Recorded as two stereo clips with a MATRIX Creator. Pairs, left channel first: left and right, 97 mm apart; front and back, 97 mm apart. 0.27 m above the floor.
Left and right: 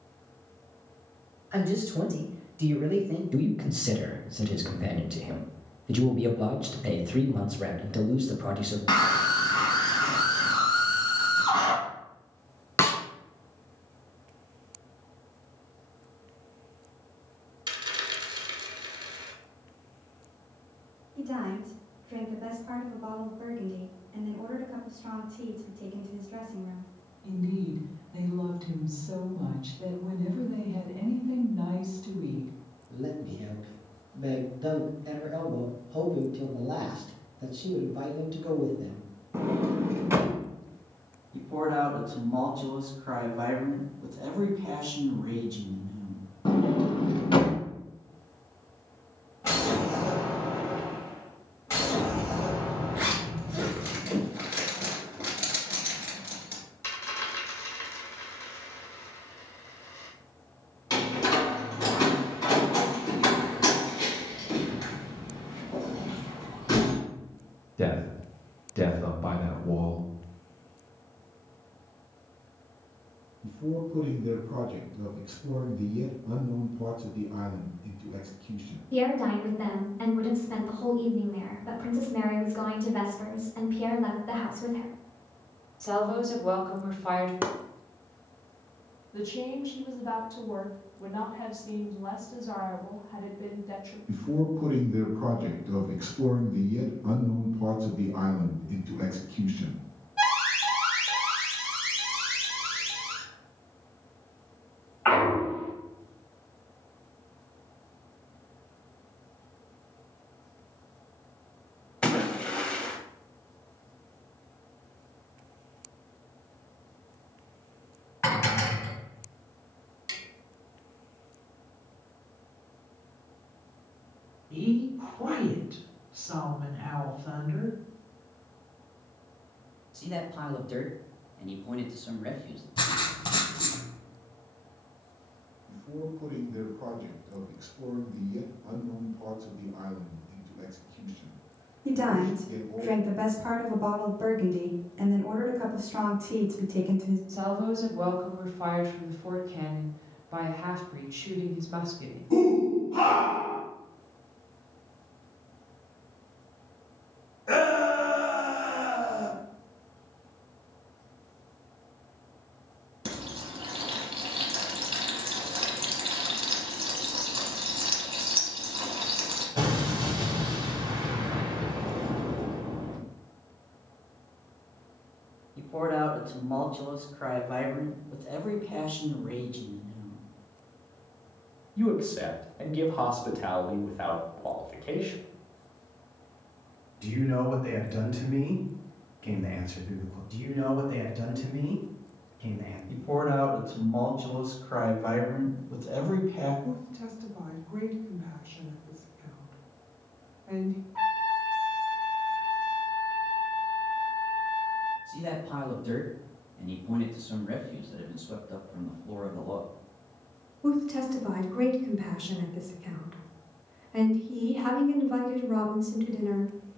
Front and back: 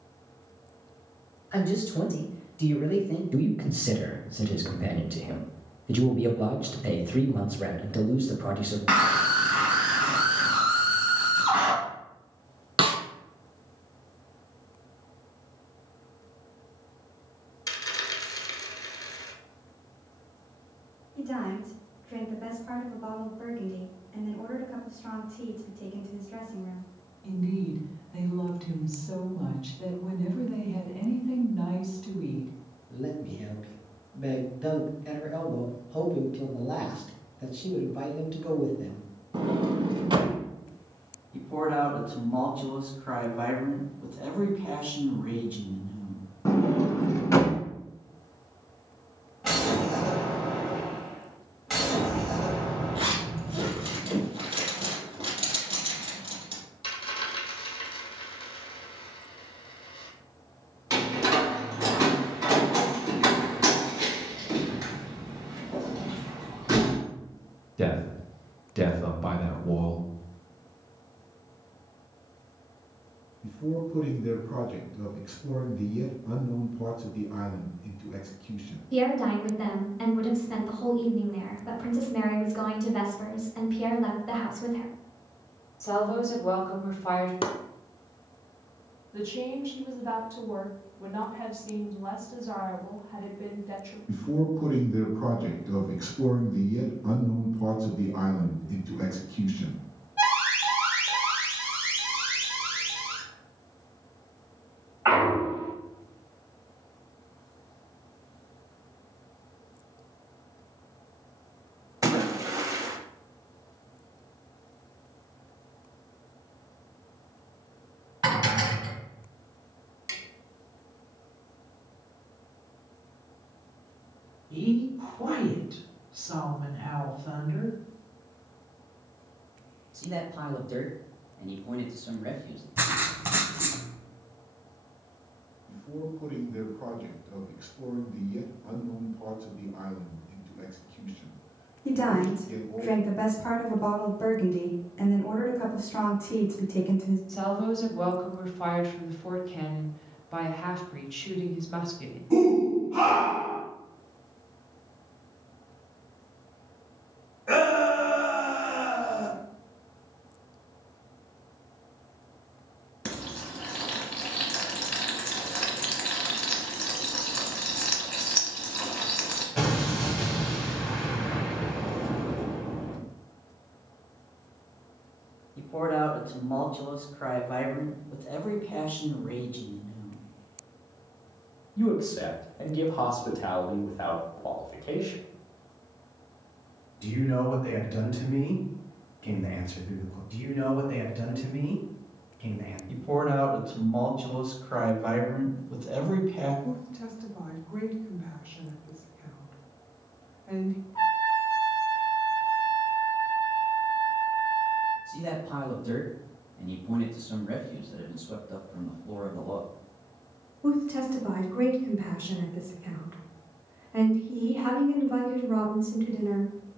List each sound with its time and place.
1.5 s a man speaking: 45° right, 1.1 m
3.3 s a man speaking: 155° right, 0.9 m
8.9 s a scream: 105° left, 1.4 m
12.8 s a snare drum: 155° left, 0.6 m
17.7 s a dropped coin: 50° right, 0.7 m
21.1 s a woman speaking: 105° right, 1.5 m
27.2 s a woman speaking: 90° right, 1.9 m
32.9 s a man speaking: 105° right, 1.8 m
39.3 s a sliding door: 150° right, 0.7 m
41.3 s a man speaking: 110° right, 1.8 m
46.5 s a sliding door: 60° left, 0.7 m
49.4 s an explosion: 90° left, 1.6 m
53.0 s a zipper: 155° right, 1.5 m
56.8 s a dropped coin: 25° left, 1.1 m
60.9 s a door slam: 130° left, 1.7 m
67.8 s a man speaking: 95° left, 0.9 m
73.4 s a man speaking: 95° right, 1.9 m
78.9 s a woman speaking: 95° left, 1.6 m
85.8 s a woman speaking: 10° left, 1.1 m
87.4 s chopping: 20° right, 0.6 m
89.1 s a woman speaking: 130° left, 1.5 m
94.1 s a man speaking: 150° right, 2.5 m
100.2 s an alarm: 165° right, 1.5 m
105.0 s a clunk: 145° left, 1.6 m
112.0 s a splash: 160° left, 0.7 m
118.2 s dishes clattering: 150° left, 1.7 m
120.1 s tapping: 130° right, 0.8 m
124.5 s a woman speaking: 165° right, 2 m
129.9 s a man speaking: 170° left, 1.2 m
132.8 s writing: 115° left, 0.6 m
135.7 s a man speaking: 115° right, 1.1 m
141.8 s a woman speaking: 50° right, 1.3 m
147.3 s a woman speaking: 85° right, 1.0 m
152.3 s a shout: 115° left, 2.5 m
157.5 s a shout: 115° left, 2.0 m
163.1 s frying: 80° right, 1.2 m
169.6 s an explosion: 85° right, 1.2 m
175.6 s a man speaking: 40° left, 0.9 m
181.8 s a man speaking: 20° left, 1.3 m
187.0 s a man speaking: 45° left, 1.2 m
190.3 s a man speaking: 115° right, 2 m
192.9 s a man speaking: 110° left, 1.0 m
196.6 s a woman speaking: 125° right, 1.1 m
200.9 s a trumpet: 15° right, 1.4 m
205.1 s a man speaking: 145° left, 1.3 m
210.6 s a woman speaking: 175° right, 1.2 m